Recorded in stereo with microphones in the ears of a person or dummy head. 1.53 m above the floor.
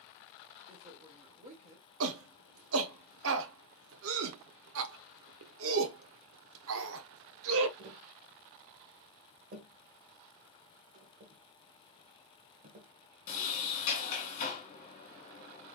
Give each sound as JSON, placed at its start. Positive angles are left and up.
{"t": 0.7, "sound": "a woman speaking", "side_deg": -40, "distance_m": 2.5}
{"t": 2.0, "sound": "a shout", "side_deg": -70, "distance_m": 0.7}
{"t": 7.8, "sound": "tapping", "side_deg": -40, "distance_m": 1.3}
{"t": 13.3, "sound": "a sliding door", "side_deg": 35, "distance_m": 1.9}